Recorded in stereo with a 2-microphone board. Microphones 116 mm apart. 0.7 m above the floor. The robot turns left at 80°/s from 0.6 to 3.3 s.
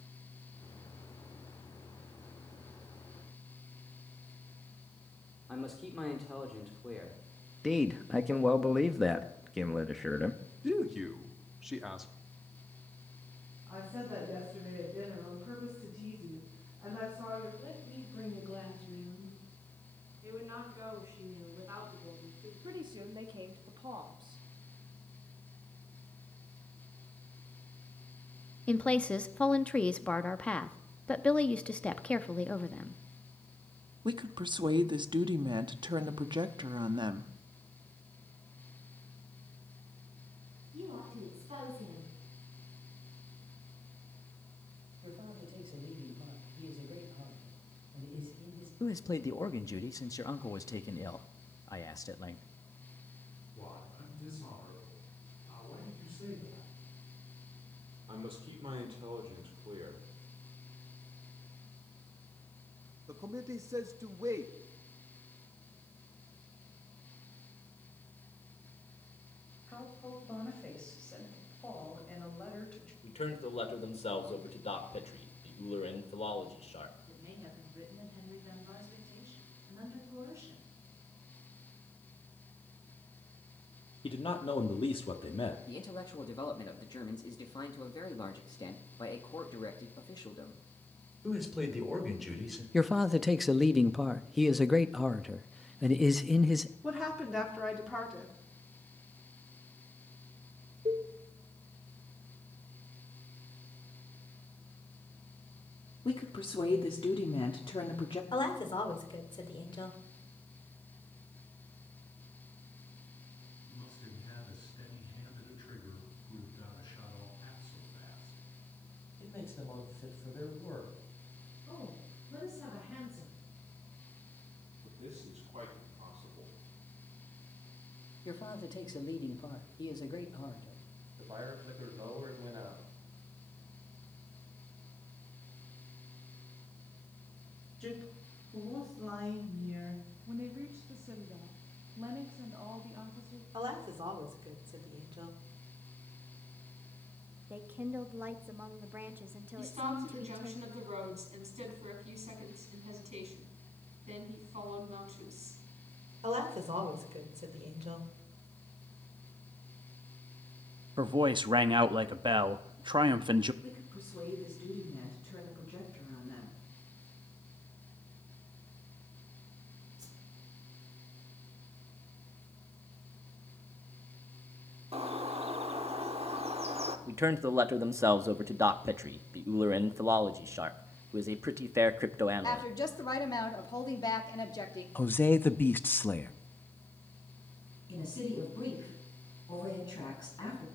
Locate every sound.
5.5 s a man speaking: centre (ahead or behind), 1.6 m
7.6 s a man speaking: centre (ahead or behind), 0.7 m
10.6 s a man speaking: 5° right (ahead or behind), 1.2 m
13.7 s a woman speaking: 10° right (ahead or behind), 7.5 m
17.6 s a woman speaking: 15° left (ahead or behind), 8 m
20.2 s a woman speaking: 25° right (ahead or behind), 6.5 m
22.6 s a woman speaking: 40° right (ahead or behind), 1.3 m
28.7 s a woman speaking: 10° left (ahead or behind), 0.7 m
34.0 s a woman speaking: 40° right (ahead or behind), 0.8 m
40.7 s a woman speaking: 60° right (ahead or behind), 6.5 m
45.0 s a man speaking: 50° right (ahead or behind), 5 m
48.8 s a man speaking: 30° left (ahead or behind), 0.6 m
53.5 s a man speaking: 35° left (ahead or behind), 6.5 m
58.1 s a man speaking: 50° right (ahead or behind), 1.9 m
63.1 s a man speaking: 25° right (ahead or behind), 1.2 m
69.7 s a woman speaking: 10° left (ahead or behind), 4.5 m
73.0 s a man speaking: 65° left (ahead or behind), 2 m
77.1 s a woman speaking: 25° right (ahead or behind), 8.5 m
84.0 s a man speaking: 50° left (ahead or behind), 1.0 m
85.7 s a man speaking: 35° left (ahead or behind), 1.2 m
91.2 s a man speaking: centre (ahead or behind), 3 m
92.7 s a man speaking: centre (ahead or behind), 0.5 m
96.8 s a woman speaking: 5° right (ahead or behind), 1.9 m
100.8 s a cowbell: 50° right (ahead or behind), 1.8 m
106.0 s a woman speaking: 45° left (ahead or behind), 1.3 m
108.3 s a woman speaking: 45° left (ahead or behind), 2 m
113.7 s a man speaking: 35° left (ahead or behind), 7.5 m
119.2 s a man speaking: 20° left (ahead or behind), 3.5 m
121.7 s a woman speaking: centre (ahead or behind), 8.5 m
124.8 s a man speaking: 80° right, 4.5 m
128.2 s a man speaking: 40° left (ahead or behind), 1.6 m
131.2 s a man speaking: 35° right (ahead or behind), 3.5 m
137.8 s a man speaking: 5° left (ahead or behind), 8.5 m
140.3 s a woman speaking: 20° right (ahead or behind), 1.6 m
143.5 s a woman speaking: 45° right (ahead or behind), 2.5 m
147.5 s a woman speaking: 15° right (ahead or behind), 1.0 m
149.6 s a woman speaking: 75° right (ahead or behind), 5.5 m
156.2 s a woman speaking: 70° right (ahead or behind), 2.5 m
161.0 s a man speaking: 45° right (ahead or behind), 0.6 m
163.6 s a woman speaking: 20° left (ahead or behind), 10 m
170.0 s a whoosh: 35° right (ahead or behind), 2 m
174.9 s a bird: 60° right (ahead or behind), 0.9 m
177.1 s a man speaking: 25° right (ahead or behind), 0.7 m
182.4 s a woman speaking: 35° left (ahead or behind), 1.6 m
184.9 s a man speaking: 20° left (ahead or behind), 0.5 m
187.9 s a woman speaking: 35° left (ahead or behind), 7.5 m